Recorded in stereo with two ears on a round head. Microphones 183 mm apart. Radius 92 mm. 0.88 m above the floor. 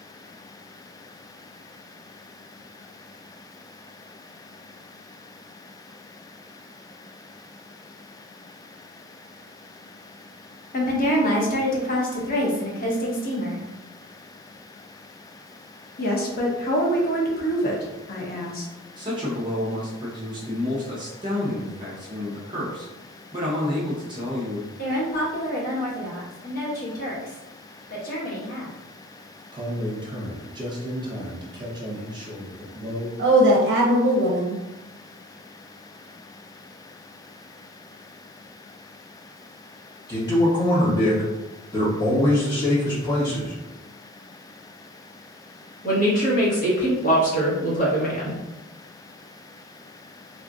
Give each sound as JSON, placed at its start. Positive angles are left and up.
{"t": 10.7, "sound": "a woman speaking", "side_deg": 45, "distance_m": 0.7}
{"t": 16.0, "sound": "a woman speaking", "side_deg": 45, "distance_m": 0.8}
{"t": 19.0, "sound": "a man speaking", "side_deg": -25, "distance_m": 0.8}
{"t": 24.8, "sound": "a woman speaking", "side_deg": 45, "distance_m": 1.3}
{"t": 29.5, "sound": "a man speaking", "side_deg": -20, "distance_m": 0.8}
{"t": 33.2, "sound": "a woman speaking", "side_deg": -60, "distance_m": 0.6}
{"t": 40.1, "sound": "a man speaking", "side_deg": 20, "distance_m": 1.3}
{"t": 45.8, "sound": "a woman speaking", "side_deg": 40, "distance_m": 1.4}